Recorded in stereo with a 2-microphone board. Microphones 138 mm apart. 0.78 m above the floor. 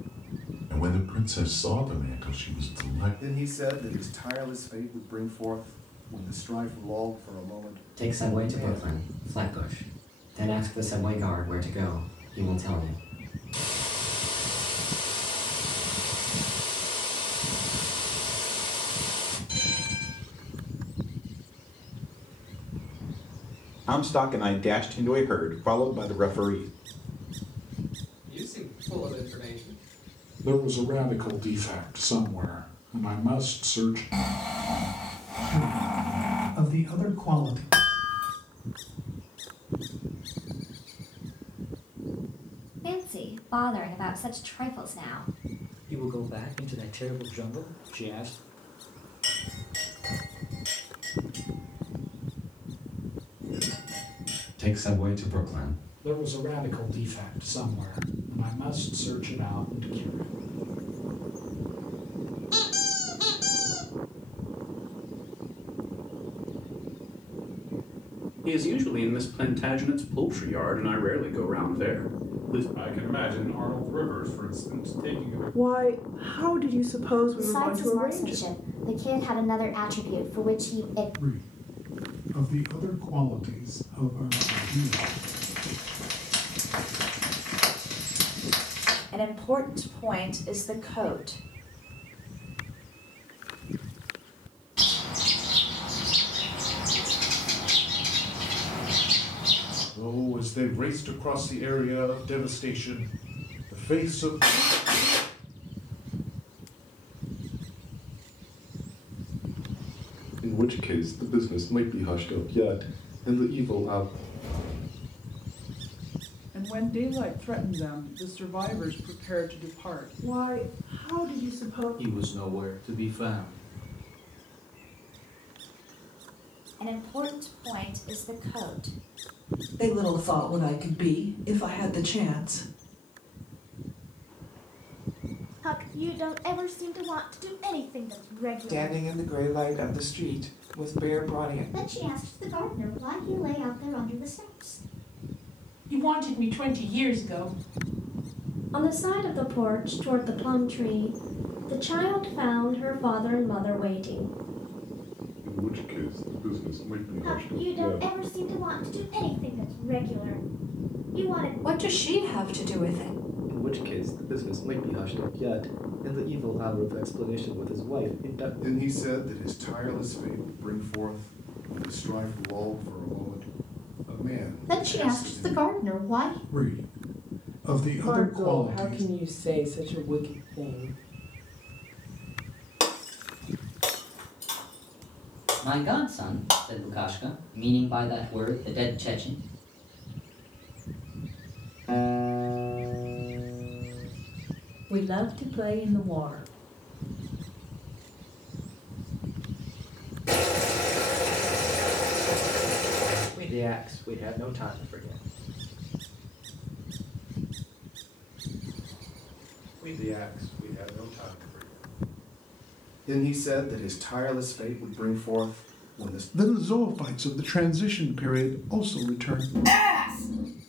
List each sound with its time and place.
0.7 s a man speaking: 40° right (ahead or behind), 1.3 m
3.2 s a man speaking: 20° right (ahead or behind), 0.7 m
8.0 s a man speaking: 25° right (ahead or behind), 1.3 m
13.5 s a hiss: 35° left (ahead or behind), 0.5 m
19.5 s a bell: 35° left (ahead or behind), 1.8 m
23.9 s a man speaking: 5° left (ahead or behind), 0.6 m
28.3 s a man speaking: 10° left (ahead or behind), 2.5 m
30.4 s a man speaking: 20° right (ahead or behind), 0.7 m
34.1 s snoring: centre (ahead or behind), 0.5 m
35.5 s a man speaking: 25° left (ahead or behind), 2.5 m
37.7 s a chime: 10° right (ahead or behind), 1.0 m
42.8 s a woman speaking: 30° left (ahead or behind), 0.7 m
45.9 s a man speaking: 15° left (ahead or behind), 0.7 m
49.2 s a clink: 40° left (ahead or behind), 1.9 m
54.6 s a man speaking: centre (ahead or behind), 2 m
56.0 s a man speaking: 40° left (ahead or behind), 2.5 m
62.5 s a squeak: 25° right (ahead or behind), 1.0 m
68.5 s a man speaking: centre (ahead or behind), 1.4 m
72.8 s a man speaking: 25° left (ahead or behind), 2 m
75.5 s a woman speaking: 15° right (ahead or behind), 0.5 m
77.4 s a woman speaking: 25° left (ahead or behind), 0.6 m
81.2 s a man speaking: 10° right (ahead or behind), 1.8 m
84.3 s frying: 5° right (ahead or behind), 2 m
89.1 s a woman speaking: 5° left (ahead or behind), 1.5 m
94.8 s a bird: centre (ahead or behind), 2 m
100.0 s a man speaking: 55° left (ahead or behind), 0.7 m
104.4 s a drill: 35° left (ahead or behind), 2 m
110.4 s a man speaking: 30° left (ahead or behind), 0.8 m
114.1 s a cupboard door: 25° left (ahead or behind), 1.5 m
116.5 s a woman speaking: 10° left (ahead or behind), 0.8 m
120.2 s a woman speaking: 45° right (ahead or behind), 0.9 m
122.0 s a man speaking: 30° right (ahead or behind), 1.0 m
126.8 s a woman speaking: 40° right (ahead or behind), 0.6 m
129.8 s a woman speaking: 40° left (ahead or behind), 1.5 m
135.6 s a woman speaking: 20° right (ahead or behind), 0.5 m
138.7 s a woman speaking: 30° left (ahead or behind), 0.9 m
141.7 s a woman speaking: 40° left (ahead or behind), 1.1 m
145.9 s a woman speaking: 30° left (ahead or behind), 2.5 m
148.7 s a woman speaking: 25° left (ahead or behind), 0.7 m
155.4 s a man speaking: 15° right (ahead or behind), 1.0 m
157.2 s a woman speaking: 45° left (ahead or behind), 1.4 m
161.6 s a woman speaking: 15° left (ahead or behind), 2.5 m
163.5 s a man speaking: 20° right (ahead or behind), 0.7 m
168.6 s a man speaking: 45° left (ahead or behind), 1.6 m
174.7 s a woman speaking: 15° left (ahead or behind), 0.7 m
176.5 s a man speaking: 35° left (ahead or behind), 0.6 m
178.0 s a woman speaking: 40° right (ahead or behind), 0.8 m
182.8 s breaking glass: 60° left (ahead or behind), 0.7 m
185.6 s a man speaking: 35° right (ahead or behind), 1.4 m
191.9 s a guitar: 5° left (ahead or behind), 0.8 m
194.9 s a woman speaking: 40° right (ahead or behind), 0.7 m
200.3 s boiling: 20° left (ahead or behind), 2.5 m
203.4 s a man speaking: 20° right (ahead or behind), 0.6 m
209.8 s a man speaking: 30° left (ahead or behind), 2 m
213.1 s a man speaking: 45° left (ahead or behind), 1.5 m
216.3 s a man speaking: 5° left (ahead or behind), 0.6 m
219.6 s a shout: 25° right (ahead or behind), 1.1 m